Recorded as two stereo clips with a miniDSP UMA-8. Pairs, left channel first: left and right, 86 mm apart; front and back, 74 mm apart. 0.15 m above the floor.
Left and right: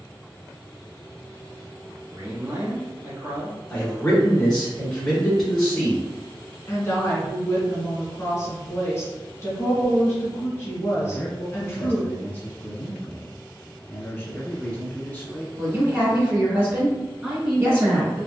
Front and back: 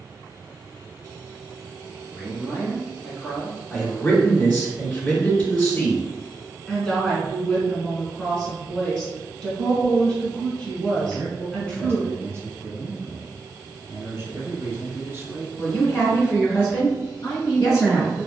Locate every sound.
2.1 s a man speaking: 110° right, 1.8 m
3.7 s a man speaking: 15° left, 1.5 m
6.7 s a woman speaking: 70° left, 1.2 m
11.0 s a man speaking: 155° left, 1.4 m
15.6 s a woman speaking: 35° right, 1.9 m
17.2 s a woman speaking: 10° right, 1.5 m